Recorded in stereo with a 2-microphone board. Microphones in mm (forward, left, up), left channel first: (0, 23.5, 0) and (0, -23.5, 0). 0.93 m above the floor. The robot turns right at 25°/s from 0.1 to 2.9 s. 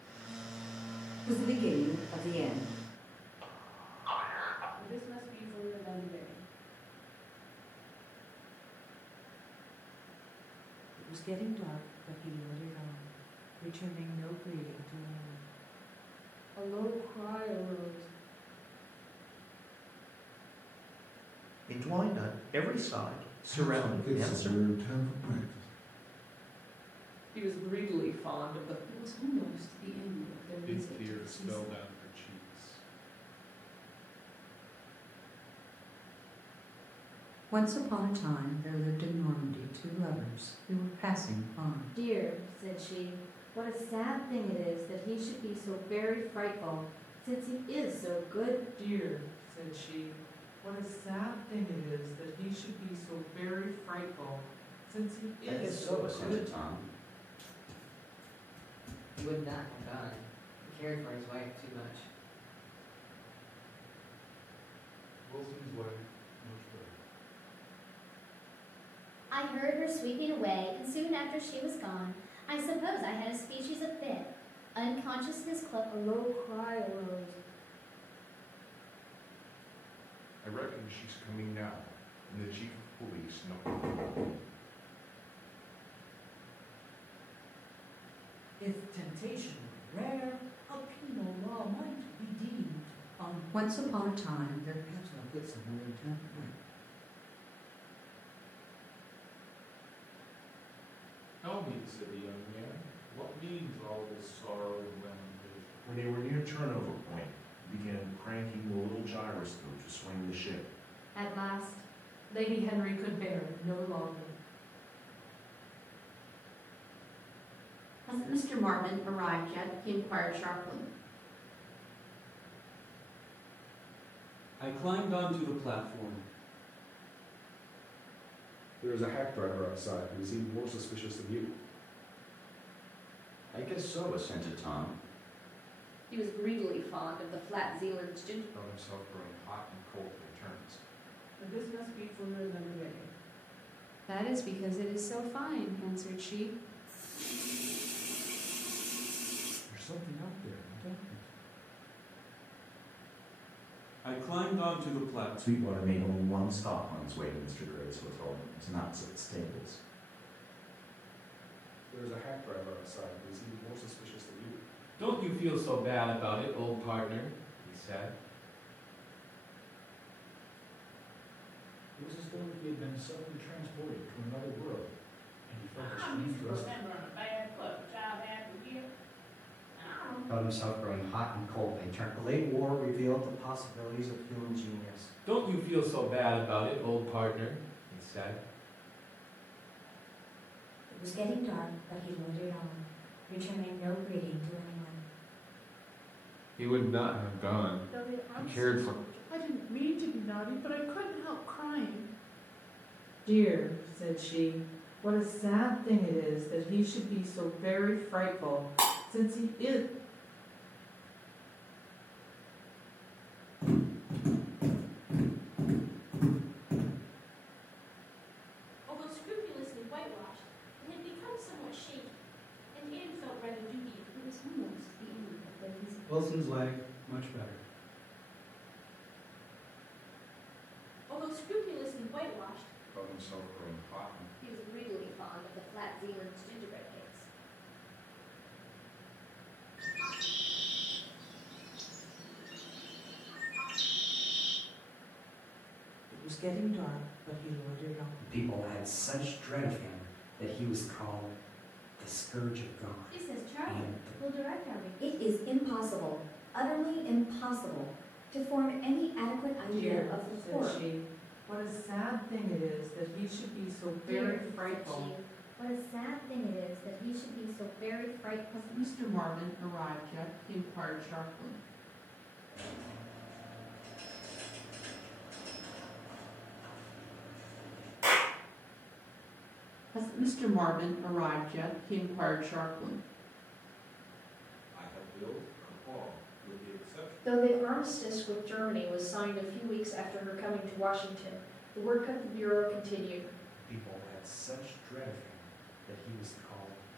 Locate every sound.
1.3 s a woman speaking: 60° left, 1.3 m; by 2.8 s 100° left, 1.3 m
3.4 s a man speaking: 30° right (ahead or behind), 1.3 m
4.8 s a woman speaking: 65° right (ahead or behind), 1.8 m
11.0 s a woman speaking: 20° right (ahead or behind), 0.6 m
16.6 s a woman speaking: 15° right (ahead or behind), 0.6 m
21.7 s a man speaking: 60° right (ahead or behind), 0.6 m
23.5 s a man speaking: 45° left (ahead or behind), 1.2 m
27.4 s a woman speaking: 25° right (ahead or behind), 0.8 m
28.9 s a woman speaking: centre (ahead or behind), 1.4 m
30.7 s a man speaking: 15° left (ahead or behind), 0.5 m
37.5 s a woman speaking: 55° right (ahead or behind), 0.6 m
42.0 s a woman speaking: centre (ahead or behind), 1.1 m
48.8 s a woman speaking: 5° right (ahead or behind), 1.2 m
55.5 s a man speaking: 25° right (ahead or behind), 1.7 m
57.4 s tape being pulled: 35° left (ahead or behind), 1.4 m
59.2 s a man speaking: 40° left (ahead or behind), 1.0 m
65.3 s a man speaking: 25° left (ahead or behind), 0.9 m
69.3 s a woman speaking: 55° right (ahead or behind), 0.7 m
75.9 s a woman speaking: 50° left (ahead or behind), 0.5 m
80.4 s a man speaking: 40° left (ahead or behind), 0.6 m
83.7 s knocking: 60° right (ahead or behind), 1.2 m
88.6 s a man speaking: 50° right (ahead or behind), 0.6 m
93.5 s a woman speaking: 20° right (ahead or behind), 0.7 m
94.8 s a man speaking: 10° right (ahead or behind), 0.7 m
101.4 s a man speaking: 10° left (ahead or behind), 1.7 m
105.8 s a man speaking: 55° right (ahead or behind), 1.4 m
111.2 s a woman speaking: 30° left (ahead or behind), 1.0 m
118.1 s a woman speaking: 45° right (ahead or behind), 1.3 m
124.6 s a man speaking: 20° left (ahead or behind), 1.7 m
128.8 s a man speaking: 25° left (ahead or behind), 0.5 m
133.5 s a man speaking: 25° right (ahead or behind), 1.6 m
136.1 s a woman speaking: 20° right (ahead or behind), 0.7 m
138.5 s a man speaking: 10° right (ahead or behind), 0.8 m
141.4 s a woman speaking: 60° right (ahead or behind), 1.5 m
144.1 s a woman speaking: 10° left (ahead or behind), 0.5 m
146.9 s a running tap: 20° left (ahead or behind), 1.3 m
149.7 s a man speaking: 20° right (ahead or behind), 0.5 m
154.0 s a man speaking: 65° left (ahead or behind), 0.7 m
155.4 s a man speaking: 60° right (ahead or behind), 1.9 m
161.9 s a man speaking: 5° right (ahead or behind), 1.2 m
165.0 s a man speaking: 35° right (ahead or behind), 1.0 m
172.0 s a man speaking: 30° left (ahead or behind), 1.0 m
175.7 s a woman speaking: 65° right (ahead or behind), 1.7 m
180.3 s a man speaking: 5° right (ahead or behind), 0.9 m
182.2 s a man speaking: 15° right (ahead or behind), 1.4 m
185.3 s a man speaking: 50° right (ahead or behind), 0.8 m
190.9 s a woman speaking: 65° right (ahead or behind), 1.7 m
196.6 s a man speaking: 40° right (ahead or behind), 0.6 m
197.9 s a woman speaking: 45° right (ahead or behind), 0.5 m
199.3 s a woman speaking: 55° left (ahead or behind), 0.6 m
203.3 s a woman speaking: 50° left (ahead or behind), 1.0 m
208.8 s breaking glass: 45° right (ahead or behind), 0.6 m
213.6 s tapping: 45° right (ahead or behind), 1.5 m
218.9 s a woman speaking: centre (ahead or behind), 1.3 m
224.1 s a woman speaking: 65° right (ahead or behind), 1.4 m
226.1 s a man speaking: 50° right (ahead or behind), 1.0 m
231.1 s a woman speaking: 5° right (ahead or behind), 1.3 m
232.9 s a man speaking: 20° right (ahead or behind), 1.4 m
234.4 s a woman speaking: 55° left (ahead or behind), 0.8 m
239.8 s a bird: 10° right (ahead or behind), 0.8 m
246.1 s a woman speaking: 55° right (ahead or behind), 1.7 m
248.2 s a man speaking: 20° left (ahead or behind), 1.6 m
253.1 s a woman speaking: 45° right (ahead or behind), 1.7 m
255.0 s a woman speaking: 80° left, 1.2 m
259.7 s a woman speaking: 65° right (ahead or behind), 1.4 m
264.1 s a woman speaking: 40° left (ahead or behind), 0.9 m
268.5 s a woman speaking: 20° right (ahead or behind), 1.8 m
272.5 s a squeak: 65° right (ahead or behind), 1.8 m
278.0 s a clap: 75° right (ahead or behind), 1.2 m
279.9 s a woman speaking: 60° right (ahead or behind), 1.2 m
284.7 s a man speaking: 20° right (ahead or behind), 1.0 m
287.2 s a woman speaking: 20° right (ahead or behind), 1.3 m
293.6 s a man speaking: 15° right (ahead or behind), 1.0 m